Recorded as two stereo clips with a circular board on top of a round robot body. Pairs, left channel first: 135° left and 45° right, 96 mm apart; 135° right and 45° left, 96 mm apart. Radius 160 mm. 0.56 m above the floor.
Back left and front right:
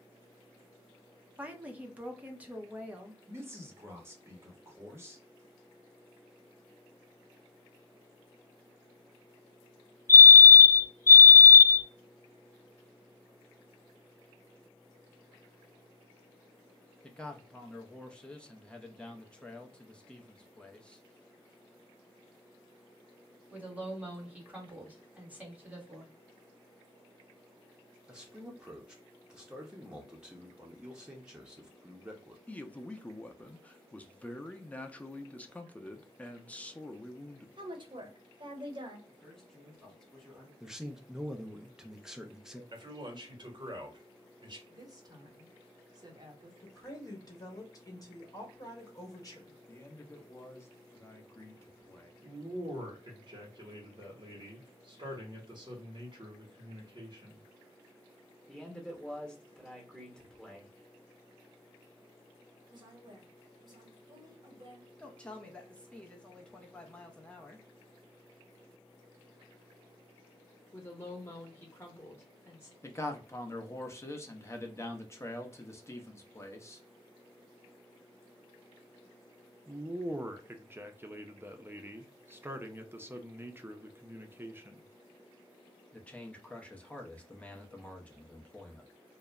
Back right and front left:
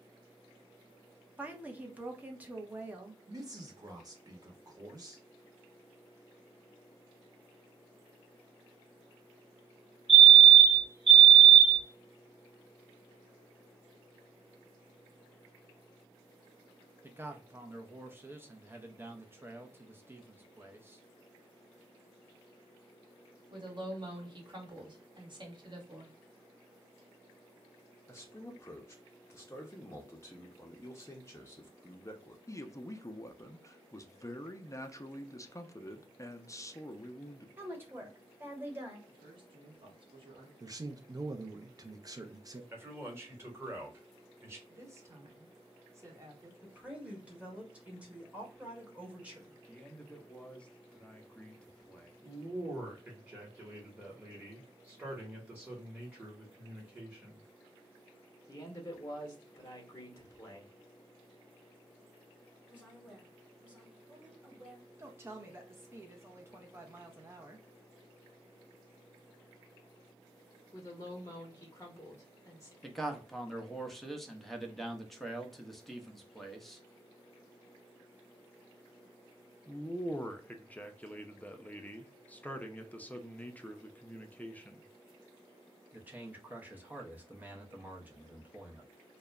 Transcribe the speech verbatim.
Finally, he broke into a wail. Missus Grosbeak, of course. They got upon their horses and headed down the trail to the Stevens place. With a low moan, he crumpled and sank to the floor. As spring approached, the starving multitude on Ile Saint Joseph grew reckless. He of the weaker weapon was very naturally discomfited and sorely wounded. How much work? Badly done. First thing we thought was your arm. There seemed no other way to make certain except... After lunch, he took her out. And she... This time, said Abbott, the prelude developed into the operatic overture. The end of it was that I agreed to play. Lord, ejaculated that lady, starting at the sudden nature of the communication. The end of it was that I agreed to play. Was I aware? Was I fully aware? Don't tell me that the speed is only twenty-five miles an hour. With a low moan, he crumpled and... They got upon their horses and headed down the trail to the Stevens place. Lord, ejaculated that lady, starting at the sudden nature of the communication. The change crushes hardest the man at the margin of employment.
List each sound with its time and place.
1.4 s a woman speaking: straight ahead, 0.9 m
3.3 s a man speaking: 10° left, 1.2 m
10.1 s a fire alarm: 50° right, 1.7 m
17.0 s a man speaking: 70° left, 0.7 m
23.5 s a woman speaking: 25° left, 1.6 m
28.1 s a man speaking: 115° right, 0.8 m
32.5 s a man speaking: 160° right, 0.7 m
37.6 s a woman speaking: 20° right, 1.3 m
39.1 s a man speaking: 50° left, 1.5 m
40.6 s a man speaking: 35° left, 0.6 m
42.7 s a man speaking: 15° right, 1.2 m
44.7 s a woman speaking: 10° right, 1.2 m
46.6 s a woman speaking: 115° left, 1.5 m
49.7 s a man speaking: 160° left, 1.0 m
52.2 s a man speaking: 25° right, 1.2 m
58.5 s a man speaking: 155° right, 1.2 m
62.7 s a woman speaking: 30° right, 1.4 m
65.0 s a woman speaking: 70° left, 0.7 m
70.7 s a woman speaking: 175° right, 1.0 m
72.8 s a man speaking: 140° left, 0.9 m
79.7 s a man speaking: 80° right, 0.7 m
85.9 s a man speaking: 85° left, 0.9 m